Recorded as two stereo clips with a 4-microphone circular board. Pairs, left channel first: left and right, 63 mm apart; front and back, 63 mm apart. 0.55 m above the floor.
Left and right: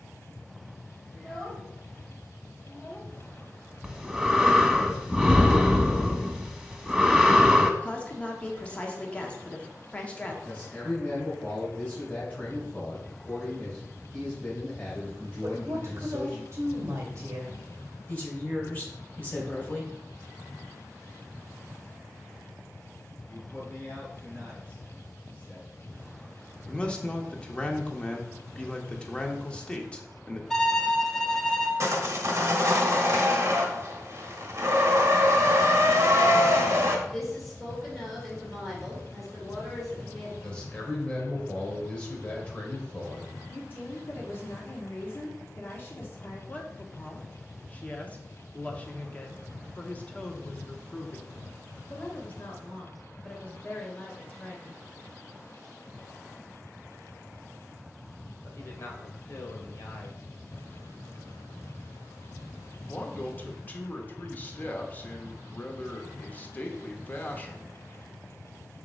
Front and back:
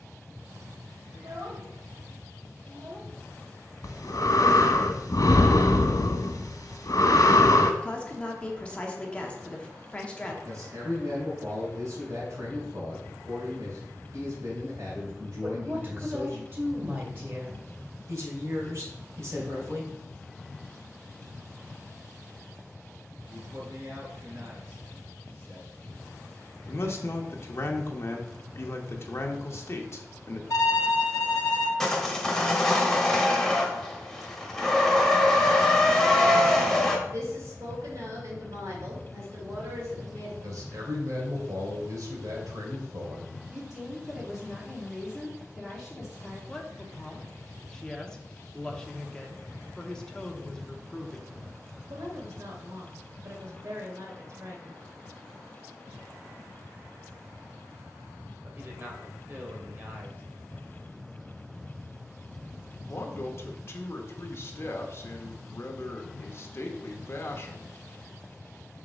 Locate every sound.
1.1 s a child speaking: 175° left, 2 m; by 4.8 s 130° left, 2.5 m
3.8 s breathing: 10° right, 1.2 m
7.8 s a woman speaking: 50° left, 1.1 m
10.4 s a man speaking: 150° left, 2.5 m
15.4 s a woman speaking: 125° right, 2 m
18.1 s a woman speaking: 150° left, 2.5 m
23.2 s a man speaking: 150° left, 2 m
26.7 s a man speaking: 20° left, 1.0 m
30.5 s a violin: 5° left, 0.8 m
31.8 s sawing: 80° right, 1.2 m
37.1 s a woman speaking: 175° left, 2 m
40.4 s a man speaking: 160° left, 1.9 m
43.5 s a woman speaking: 105° left, 1.3 m
46.5 s a woman speaking: 65° left, 0.9 m
51.9 s a woman speaking: 150° left, 1.7 m
58.4 s a man speaking: 125° left, 1.7 m
62.9 s a man speaking: 35° left, 1.0 m